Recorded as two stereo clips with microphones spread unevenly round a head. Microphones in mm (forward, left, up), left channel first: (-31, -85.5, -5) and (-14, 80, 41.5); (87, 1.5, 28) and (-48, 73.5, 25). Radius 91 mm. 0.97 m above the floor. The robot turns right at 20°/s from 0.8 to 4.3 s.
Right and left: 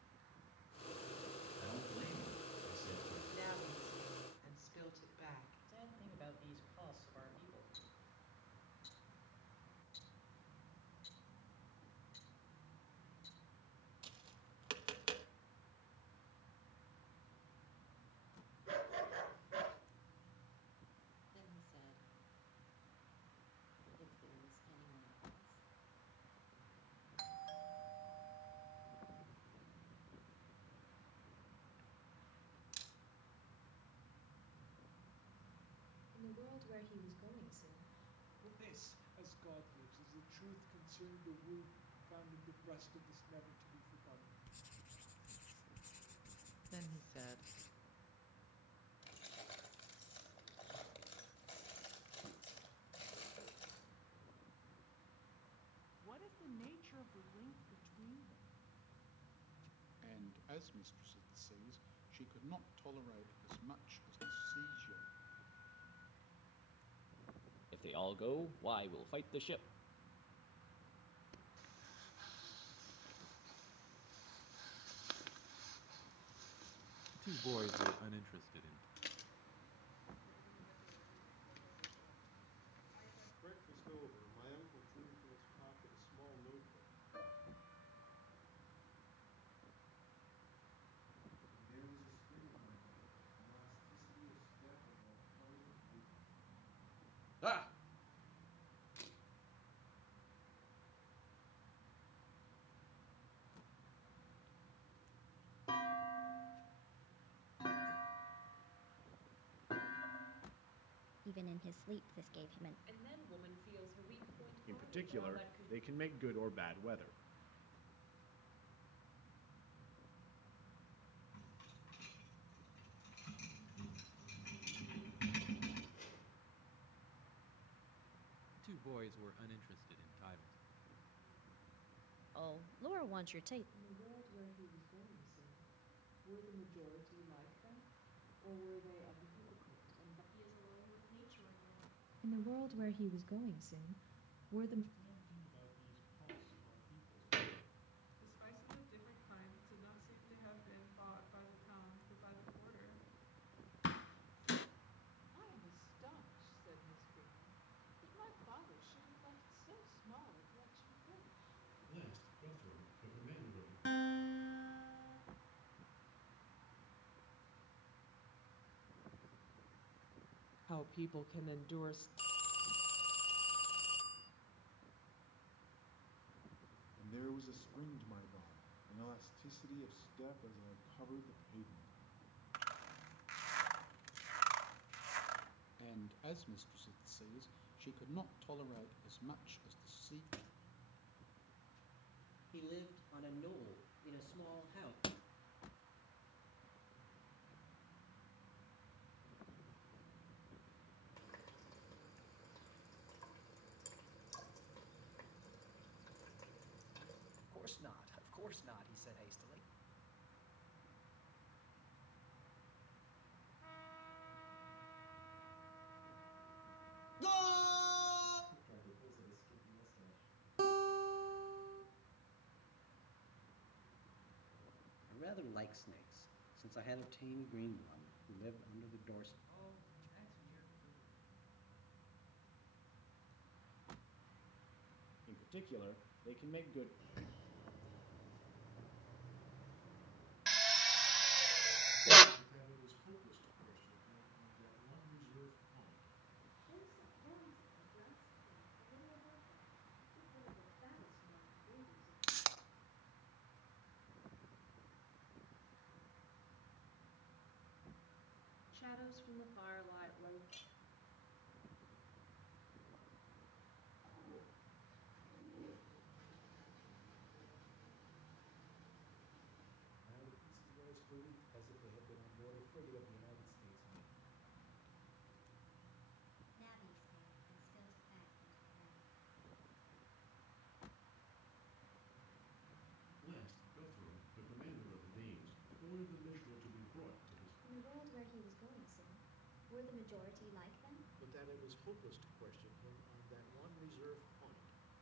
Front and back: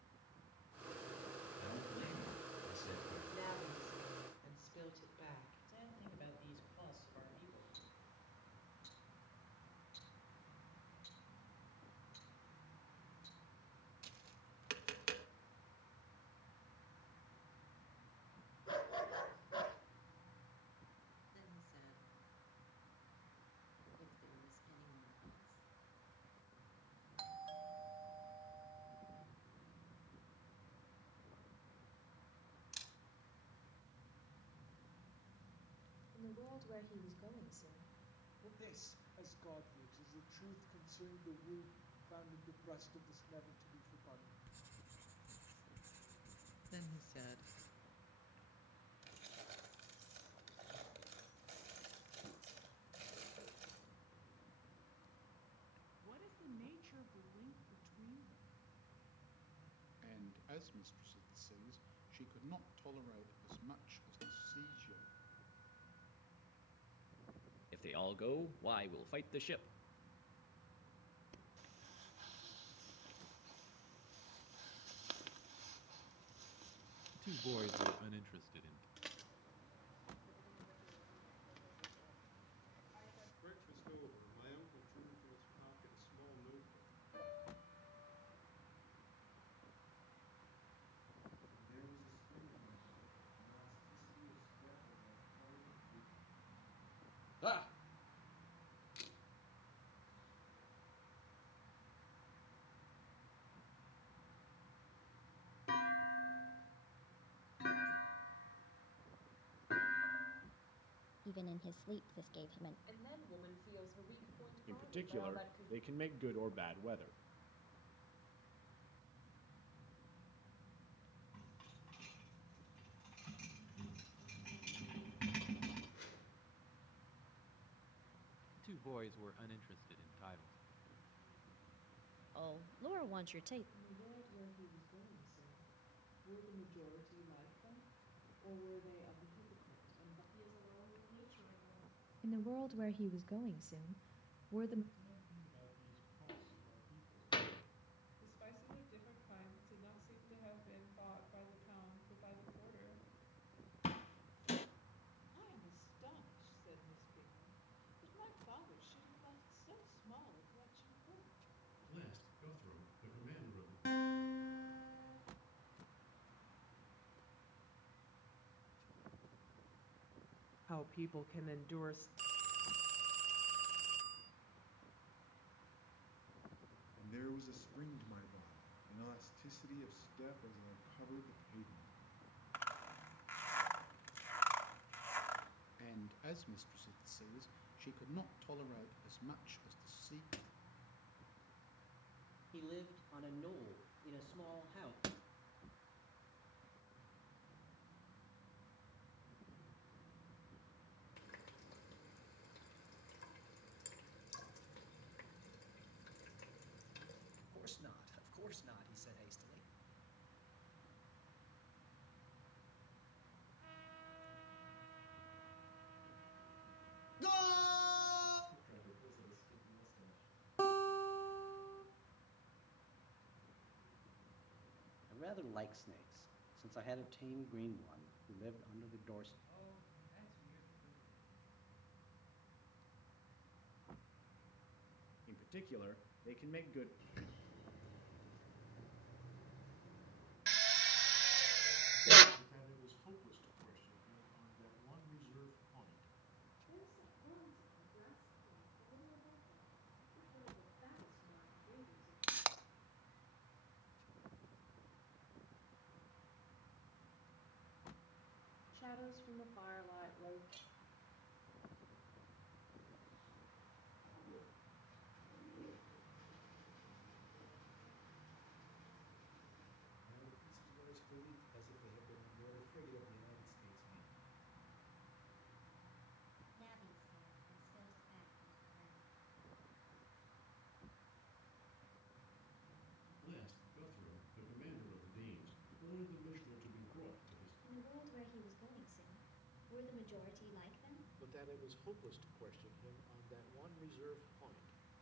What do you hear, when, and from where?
1.6 s a man speaking: 15° right, 9.5 m; by 3.2 s 15° left, 9.5 m
3.3 s a woman speaking: 110° right, 4.5 m; by 5.6 s 90° right, 4.5 m
5.7 s a man speaking: straight ahead, 5.5 m
7.7 s ticking: 80° right, 8.5 m
14.0 s tapping: 150° left, 1.2 m
18.7 s a dog barking: 30° left, 4.5 m
21.3 s a woman speaking: 40° right, 3 m
27.2 s a doorbell: 110° left, 1.4 m
32.7 s a camera shutter: 60° left, 4 m
36.1 s a woman speaking: 40° left, 4.5 m
38.6 s a man speaking: 40° left, 3 m
44.5 s writing: 135° right, 0.8 m
46.7 s a woman speaking: 25° right, 0.8 m
49.0 s keys jangling: 155° right, 4 m
56.0 s a woman speaking: 175° right, 1.4 m
60.0 s a man speaking: 135° left, 1.2 m
64.2 s a guitar: 170° right, 1.1 m
67.7 s a man speaking: 50° right, 0.6 m
71.3 s breathing: 110° left, 1.4 m
77.2 s a man speaking: 165° left, 0.6 m
79.0 s dishes clattering: 120° right, 1.0 m
83.4 s a man speaking: 30° right, 3.5 m
87.1 s a piano: 85° right, 9.5 m
91.6 s a man speaking: 60° right, 7.5 m
97.4 s a shout: 45° right, 0.6 m
99.0 s a camera shutter: 15° right, 1.6 m
105.7 s a clunk: 30° right, 3 m
111.2 s a woman speaking: 35° left, 0.5 m
112.9 s a woman speaking: 40° left, 4.5 m
114.7 s a man speaking: 105° left, 0.8 m
121.3 s a rattle: 110° right, 8 m
125.9 s a whoosh: 45° right, 2.5 m
128.6 s a man speaking: 50° left, 0.5 m
132.3 s a woman speaking: 125° left, 0.6 m
133.7 s a woman speaking: 15° left, 3 m
140.3 s a woman speaking: 105° right, 8 m
142.2 s a woman speaking: 70° left, 0.9 m
144.9 s a man speaking: 145° right, 8 m
146.3 s a door slam: 30° left, 1.4 m
148.2 s a woman speaking: 80° right, 4 m
153.8 s a door slam: 85° right, 0.6 m
155.3 s a woman speaking: 15° left, 4 m
161.9 s a man speaking: 45° right, 8 m
163.8 s a guitar: 60° right, 1.7 m
170.7 s a woman speaking: 100° right, 0.9 m
172.2 s a phone ringing: 160° right, 0.6 m
177.0 s a man speaking: 45° right, 1.7 m
182.5 s a zipper: 45° left, 1.8 m
185.8 s a man speaking: 55° right, 1.3 m
190.3 s a door slam: straight ahead, 1.4 m
192.5 s a man speaking: 110° right, 2.5 m
195.0 s a door slam: 145° right, 0.6 m
201.2 s a running tap: 25° right, 2.5 m
207.5 s a man speaking: 165° left, 1.8 m
213.6 s a trumpet: 165° right, 2.5 m
217.2 s a shout: 55° right, 2 m
218.5 s a man speaking: 40° right, 7 m
220.6 s a guitar: 50° left, 1.6 m
225.1 s a man speaking: 120° right, 1.5 m
229.4 s a man speaking: 75° right, 6 m
235.3 s a man speaking: 45° right, 1.2 m
237.0 s a bird: 25° right, 4 m
240.5 s a drill: 165° left, 1.2 m
242.3 s a man speaking: 50° left, 9 m
246.7 s a woman speaking: 70° right, 3.5 m
252.2 s a pop: 75° left, 1.1 m
258.7 s a woman speaking: 100° right, 2.5 m
260.5 s a clink: 145° right, 2.5 m
264.0 s a toilet flushing: straight ahead, 8 m
270.0 s a man speaking: 20° right, 3.5 m
276.6 s a woman speaking: 120° right, 7 m
283.2 s a man speaking: 10° right, 7 m
287.6 s a woman speaking: 10° left, 4 m
291.2 s a man speaking: 70° left, 2.5 m